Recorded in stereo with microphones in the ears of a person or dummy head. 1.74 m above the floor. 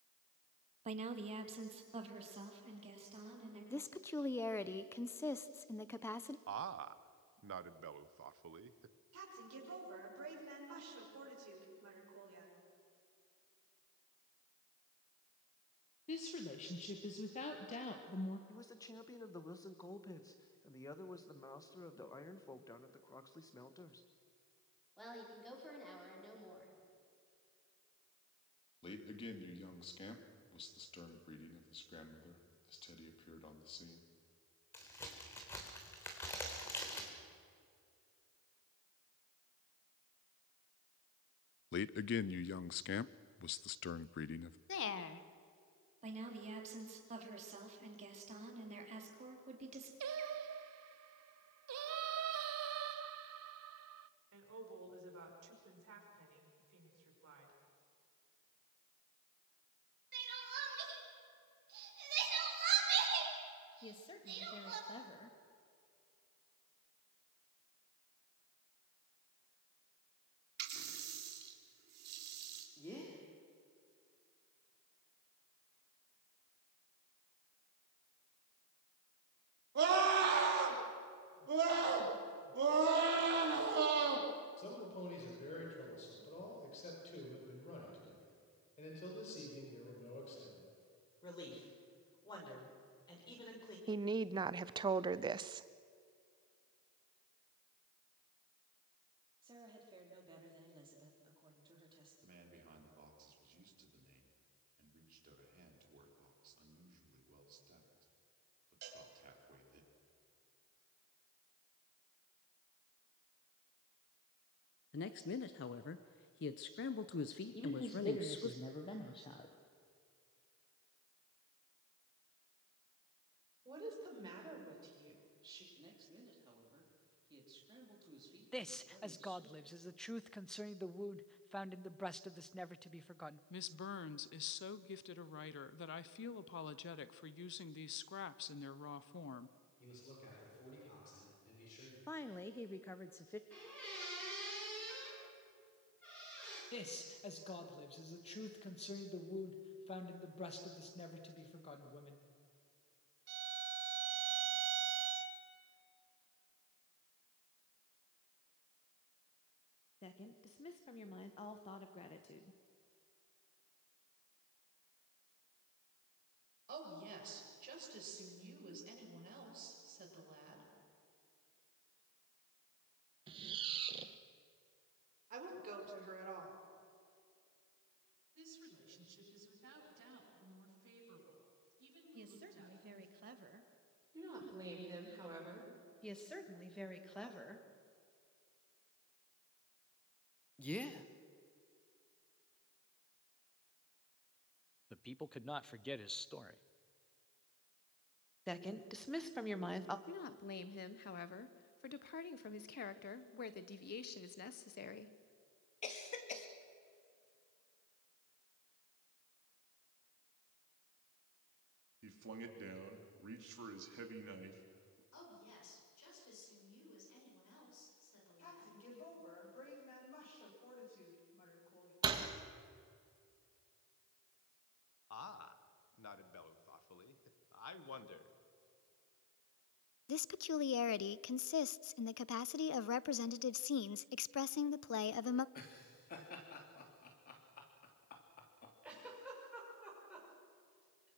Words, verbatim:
By now, the absence of herself and Gaston and their... This peculiarity consists in the capacity... Ah, nodded Bellew thoughtfully. Captain, give over. A brave man must show fortitude, muttered Kolya. This relationship is without doubt the more... He was the champion of the Wilson coal pits, and the other was the master of the iron folk down at the Croxley smelters. Well, you can go for an hour and no more. Late again, you young scamp, was the stern greeting of his grandmother as Teddy appeared on the scene. Late again, you young scamp, was the stern greeting of... There! By now, the absence of herself and Gaston and their escort would be dis... An obol is about twopence halfpenny, Phoenix replied. They don't love me! They don't love me! He is certainly very clever. Yeah? Some of the ponies are very troublesome, but all except two have been running together. And until this evening, there were no accidents. Relief, wonder, and even a clean... He need not have told her this. Sarah had fared no better than Elizabeth, according to her testimony. The man behind the boxes was used to the name and reached out a hand toward Hawk's unusually well stacked, but stopped halfway there. The next minute, however, he had scrambled to his feet Even and was running swiftly. Never been outside. What is the matter with you? She... Next minute, however, he had scrambled to his feet. This, as God lives, is the truth concerning the wound found in the breast of this never-to-be-forgotten. Miss Burns is so gifted a writer that I feel apologetic for using these scraps in their raw form. You must look at the forty oxen and be sure... Finally, he recovered sufficient... This, as God lives, is the truth concerning the wound found in the breast of this never-to-be-forgotten woman. Second, dismiss from your mind all thought of gratitude. Oh yes, just as soon you as anyone else, said the lad. I won't go to her at all. This relationship is without doubt the more favorable. Even he is certainly doubt. very clever. Do not blame him, however. He is certainly very clever. Yeah. The people could not forget his story. Second, dismiss from your mind. I'll do not blame him, however, for departing from his character where the deviation is necessary. He flung it down, reached for his heavy knife. Oh yes, just as soon you as anyone else, said the lad. Captain, give over. A brave man must show fortitude, muttered Kolya. Ah, nodded Bellew thoughtfully. I wonder. This peculiarity consists in the capacity of representative scenes expressing the play of emo-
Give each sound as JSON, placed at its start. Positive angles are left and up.
{"t": 0.8, "sound": "a woman speaking", "side_deg": -35, "distance_m": 1.0}
{"t": 3.7, "sound": "a woman speaking", "side_deg": 10, "distance_m": 0.9}
{"t": 6.5, "sound": "a man speaking", "side_deg": -70, "distance_m": 1.1}
{"t": 9.1, "sound": "a woman speaking", "side_deg": -85, "distance_m": 6.5}
{"t": 16.1, "sound": "a woman speaking", "side_deg": 35, "distance_m": 1.7}
{"t": 18.5, "sound": "a man speaking", "side_deg": 15, "distance_m": 1.4}
{"t": 25.0, "sound": "a woman speaking", "side_deg": 5, "distance_m": 5.5}
{"t": 28.8, "sound": "a man speaking", "side_deg": 30, "distance_m": 2.5}
{"t": 34.7, "sound": "a crack", "side_deg": 15, "distance_m": 3.5}
{"t": 41.7, "sound": "a man speaking", "side_deg": 45, "distance_m": 0.6}
{"t": 44.7, "sound": "a woman speaking", "side_deg": 70, "distance_m": 1.6}
{"t": 46.0, "sound": "a woman speaking", "side_deg": -35, "distance_m": 4.0}
{"t": 50.0, "sound": "singing", "side_deg": -80, "distance_m": 0.9}
{"t": 54.3, "sound": "a woman speaking", "side_deg": -75, "distance_m": 6.0}
{"t": 60.1, "sound": "crying", "side_deg": -55, "distance_m": 6.5}
{"t": 63.8, "sound": "a woman speaking", "side_deg": 30, "distance_m": 3.0}
{"t": 70.6, "sound": "a running tap", "side_deg": -55, "distance_m": 3.5}
{"t": 72.8, "sound": "a man speaking", "side_deg": 15, "distance_m": 3.5}
{"t": 79.8, "sound": "a scream", "side_deg": -55, "distance_m": 5.0}
{"t": 84.6, "sound": "a man speaking", "side_deg": 35, "distance_m": 5.5}
{"t": 91.2, "sound": "a man speaking", "side_deg": 25, "distance_m": 6.0}
{"t": 93.9, "sound": "a woman speaking", "side_deg": -20, "distance_m": 0.7}
{"t": 99.4, "sound": "a woman speaking", "side_deg": -20, "distance_m": 4.5}
{"t": 102.2, "sound": "a man speaking", "side_deg": -45, "distance_m": 5.0}
{"t": 108.8, "sound": "a cowbell", "side_deg": -55, "distance_m": 6.0}
{"t": 114.9, "sound": "a woman speaking", "side_deg": 45, "distance_m": 0.8}
{"t": 117.5, "sound": "a man speaking", "side_deg": 30, "distance_m": 1.5}
{"t": 123.7, "sound": "a woman speaking", "side_deg": -25, "distance_m": 6.0}
{"t": 125.8, "sound": "a woman speaking", "side_deg": -25, "distance_m": 4.0}
{"t": 128.5, "sound": "a man speaking", "side_deg": 0, "distance_m": 0.6}
{"t": 133.5, "sound": "a woman speaking", "side_deg": 60, "distance_m": 1.0}
{"t": 139.8, "sound": "a man speaking", "side_deg": 45, "distance_m": 6.5}
{"t": 142.1, "sound": "a woman speaking", "side_deg": 10, "distance_m": 0.9}
{"t": 143.5, "sound": "a squeak", "side_deg": 10, "distance_m": 10.0}
{"t": 146.7, "sound": "a man speaking", "side_deg": 35, "distance_m": 2.5}
{"t": 153.3, "sound": "a violin", "side_deg": -80, "distance_m": 1.5}
{"t": 160.0, "sound": "a woman speaking", "side_deg": 30, "distance_m": 1.1}
{"t": 166.7, "sound": "a woman speaking", "side_deg": -45, "distance_m": 7.0}
{"t": 173.3, "sound": "a squeak", "side_deg": -30, "distance_m": 1.1}
{"t": 175.3, "sound": "a woman speaking", "side_deg": -45, "distance_m": 5.5}
{"t": 178.3, "sound": "a woman speaking", "side_deg": -65, "distance_m": 8.5}
{"t": 182.1, "sound": "a woman speaking", "side_deg": -50, "distance_m": 1.7}
{"t": 184.1, "sound": "a woman speaking", "side_deg": -20, "distance_m": 6.0}
{"t": 186.0, "sound": "a woman speaking", "side_deg": 5, "distance_m": 2.5}
{"t": 190.6, "sound": "a man speaking", "side_deg": 5, "distance_m": 1.2}
{"t": 194.9, "sound": "a man speaking", "side_deg": 0, "distance_m": 0.6}
{"t": 198.5, "sound": "a woman speaking", "side_deg": 5, "distance_m": 1.4}
{"t": 200.1, "sound": "a woman speaking", "side_deg": 50, "distance_m": 1.2}
{"t": 205.8, "sound": "a cough", "side_deg": 35, "distance_m": 2.0}
{"t": 212.0, "sound": "a man speaking", "side_deg": -65, "distance_m": 3.0}
{"t": 215.1, "sound": "a woman speaking", "side_deg": 85, "distance_m": 9.0}
{"t": 218.4, "sound": "a woman speaking", "side_deg": 45, "distance_m": 9.5}
{"t": 222.0, "sound": "a door slam", "side_deg": -25, "distance_m": 1.9}
{"t": 225.1, "sound": "a man speaking", "side_deg": 85, "distance_m": 1.6}
{"t": 230.1, "sound": "a woman speaking", "side_deg": 75, "distance_m": 0.5}
{"t": 235.6, "sound": "laughter", "side_deg": 45, "distance_m": 3.0}
{"t": 238.8, "sound": "a giggle", "side_deg": -5, "distance_m": 6.5}